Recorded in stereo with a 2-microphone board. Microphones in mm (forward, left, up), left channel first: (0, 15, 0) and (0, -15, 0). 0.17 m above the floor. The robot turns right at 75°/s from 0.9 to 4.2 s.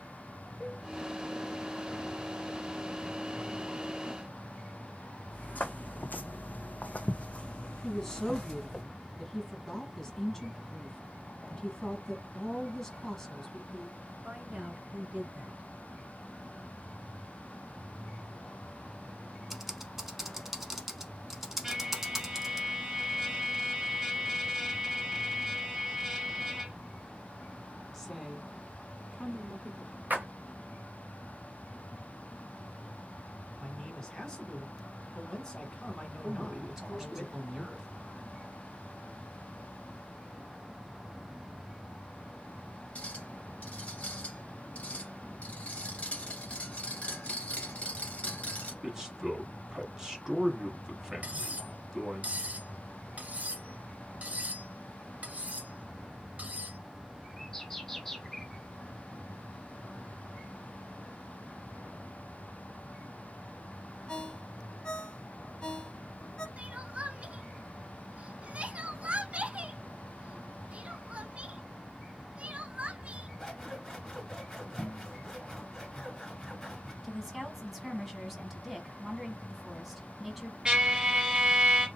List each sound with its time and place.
0.6 s a cowbell: 30° right (ahead or behind), 1.6 m
5.3 s footsteps: 55° left (ahead or behind), 0.9 m; by 8.8 s 20° left (ahead or behind), 1.3 m
7.8 s a woman speaking: 15° left (ahead or behind), 1.1 m
14.2 s a woman speaking: 45° right (ahead or behind), 1.8 m
19.5 s typing on a keyboard: 10° right (ahead or behind), 0.7 m
21.6 s a trumpet: 15° right (ahead or behind), 1.5 m
27.9 s a woman speaking: 10° left (ahead or behind), 1.2 m
30.1 s a splash: 85° right, 1.1 m
33.6 s a man speaking: 20° left (ahead or behind), 1.7 m
36.2 s a man speaking: 10° right (ahead or behind), 1.7 m
43.0 s a clink: 50° left (ahead or behind), 1.3 m
48.8 s a man speaking: 20° right (ahead or behind), 1.3 m
51.2 s cutlery clinking: 55° right (ahead or behind), 1.4 m
57.4 s a bird: 10° left (ahead or behind), 0.7 m
64.1 s a ringtone: 30° left (ahead or behind), 0.7 m
66.6 s crying: 45° right (ahead or behind), 0.6 m
73.4 s scissors: 15° left (ahead or behind), 1.8 m
77.0 s a woman speaking: 5° right (ahead or behind), 1.0 m
80.7 s a trumpet: 25° right (ahead or behind), 1.1 m